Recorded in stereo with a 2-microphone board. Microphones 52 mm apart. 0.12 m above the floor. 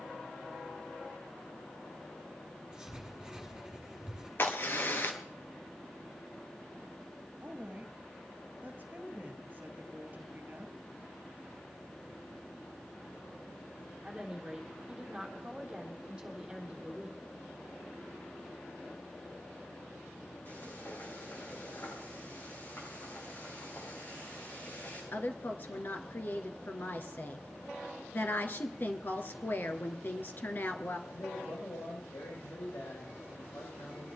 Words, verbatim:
All right, let's go then, said the girl to Rita. At any rate, he did not call again until the end of the week. Other folks were not created for my sake, that I should think all square when things turn out well.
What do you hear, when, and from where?
2.7 s writing: 10° right (ahead or behind), 7.5 m
4.4 s a crack: 45° left (ahead or behind), 1.6 m
7.4 s a woman speaking: 35° right (ahead or behind), 2 m
14.0 s a woman speaking: 10° right (ahead or behind), 3.5 m
20.4 s frying: 45° left (ahead or behind), 8.5 m
25.1 s a woman speaking: 40° left (ahead or behind), 1.4 m
31.1 s a man speaking: 85° left, 9.5 m